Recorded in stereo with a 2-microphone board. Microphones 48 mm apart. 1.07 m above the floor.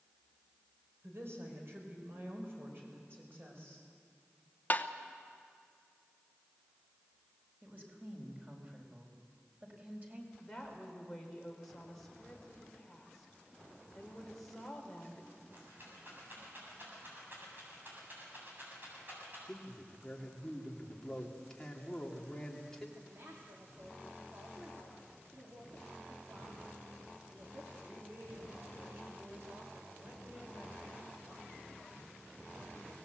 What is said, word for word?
To this I attribute my own fortunate success. It was clean and comfortable, but contained... That was the way the oak saw the spirits of the past. And when it saw them... Where had moved into the below and world and ran to...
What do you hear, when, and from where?
1.0 s a woman speaking: 60° right (ahead or behind), 5 m; by 3.9 s 45° right (ahead or behind), 5.5 m
4.7 s tapping: 35° left (ahead or behind), 0.8 m
7.6 s a woman speaking: 35° right (ahead or behind), 4.5 m
10.4 s a woman speaking: 5° left (ahead or behind), 4.5 m
15.5 s a rattle: 45° right (ahead or behind), 7.5 m
19.5 s a man speaking: 10° left (ahead or behind), 3 m
22.9 s a woman speaking: 65° right (ahead or behind), 3 m
27.7 s a woman speaking: 45° right (ahead or behind), 5.5 m